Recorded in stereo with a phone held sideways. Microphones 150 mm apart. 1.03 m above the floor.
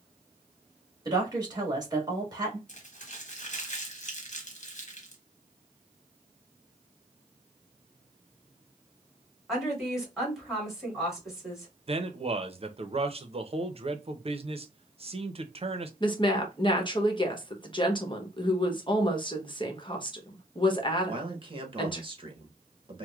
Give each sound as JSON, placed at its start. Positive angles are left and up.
{"t": 1.1, "sound": "a woman speaking", "side_deg": -25, "distance_m": 1.7}
{"t": 2.7, "sound": "crumpling", "side_deg": 55, "distance_m": 1.1}
{"t": 9.5, "sound": "a woman speaking", "side_deg": 0, "distance_m": 2.0}
{"t": 11.9, "sound": "a man speaking", "side_deg": -40, "distance_m": 0.6}
{"t": 16.0, "sound": "a woman speaking", "side_deg": 35, "distance_m": 1.0}
{"t": 21.0, "sound": "a man speaking", "side_deg": -35, "distance_m": 1.1}